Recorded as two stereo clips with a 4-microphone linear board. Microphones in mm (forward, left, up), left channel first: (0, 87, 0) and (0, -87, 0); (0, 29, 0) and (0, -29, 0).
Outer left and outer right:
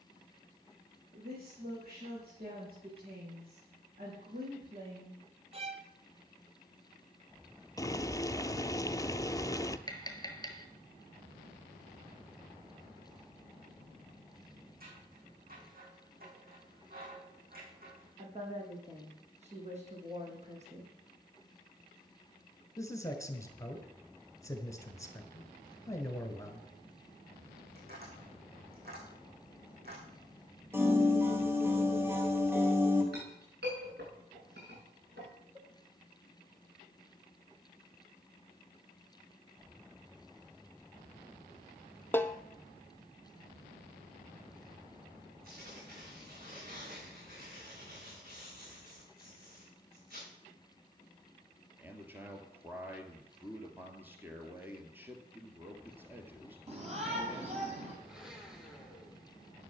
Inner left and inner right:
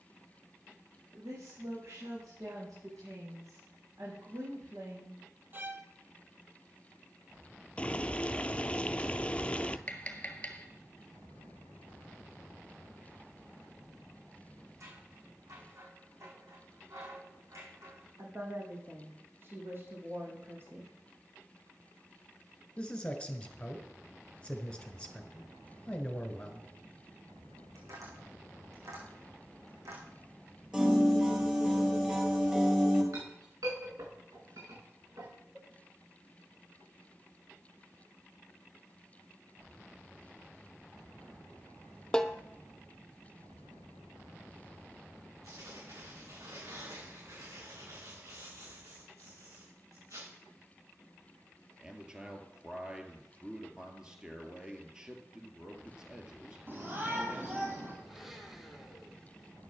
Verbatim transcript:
This smoke shelves down to the Thames, and Gloomy Flame I've done everything she wished to warn Percy. This is Exham's boat, said Mister Inspector. I know her well. And the child cried and threw it upon the stairway and chipped and broke its edges.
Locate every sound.
1.1 s a woman speaking: 60° right (ahead or behind), 5.5 m
5.5 s a violin: 35° right (ahead or behind), 0.8 m
7.8 s boiling: 20° left (ahead or behind), 0.5 m
9.9 s tapping: 25° left (ahead or behind), 1.5 m
14.8 s scissors: 60° right (ahead or behind), 6 m
18.2 s a woman speaking: 40° right (ahead or behind), 5 m
22.8 s a man speaking: 20° left (ahead or behind), 1.4 m
27.8 s tapping: 65° right (ahead or behind), 7.5 m
30.7 s a piano: 10° right (ahead or behind), 2.5 m
33.1 s a clink: 80° right, 6.5 m
35.5 s a cowbell: 30° right (ahead or behind), 5 m
42.1 s a snare drum: 15° left (ahead or behind), 0.8 m
45.4 s tearing paper: 65° right (ahead or behind), 5.5 m
51.8 s a man speaking: 10° right (ahead or behind), 1.9 m
56.7 s a shout: 35° right (ahead or behind), 3.5 m
58.0 s a blender: 5° right (ahead or behind), 2.5 m